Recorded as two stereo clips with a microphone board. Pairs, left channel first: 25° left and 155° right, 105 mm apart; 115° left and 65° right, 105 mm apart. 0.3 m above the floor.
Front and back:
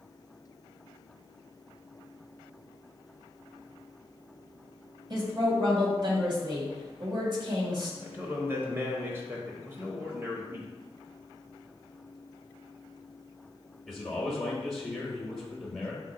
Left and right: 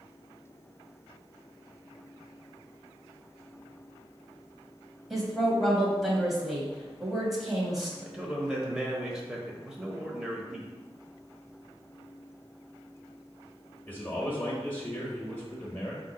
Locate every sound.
5.1 s a woman speaking: 155° right, 1.7 m
8.0 s a man speaking: 145° right, 0.9 m
13.9 s a man speaking: 110° left, 1.0 m